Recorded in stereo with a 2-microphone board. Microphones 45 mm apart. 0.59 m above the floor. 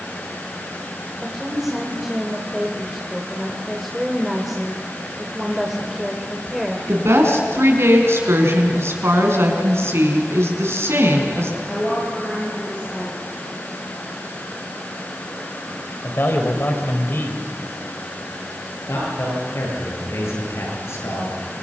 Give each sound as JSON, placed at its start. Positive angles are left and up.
{"t": 1.2, "sound": "a woman speaking", "side_deg": 0, "distance_m": 2.5}
{"t": 6.9, "sound": "a woman speaking", "side_deg": -75, "distance_m": 5.5}
{"t": 11.7, "sound": "a woman speaking", "side_deg": 20, "distance_m": 9.5}
{"t": 16.0, "sound": "a man speaking", "side_deg": 60, "distance_m": 3.0}
{"t": 18.9, "sound": "a man speaking", "side_deg": 70, "distance_m": 9.0}